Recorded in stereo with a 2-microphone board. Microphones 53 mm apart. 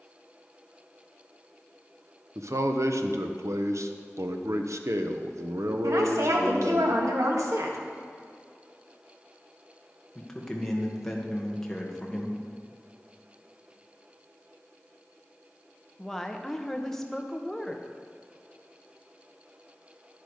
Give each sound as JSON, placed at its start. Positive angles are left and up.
{"t": 2.4, "sound": "a man speaking", "side_deg": -70, "distance_m": 0.9}
{"t": 5.8, "sound": "a woman speaking", "side_deg": -75, "distance_m": 1.8}
{"t": 10.2, "sound": "a man speaking", "side_deg": 10, "distance_m": 1.8}
{"t": 16.0, "sound": "a woman speaking", "side_deg": 5, "distance_m": 1.0}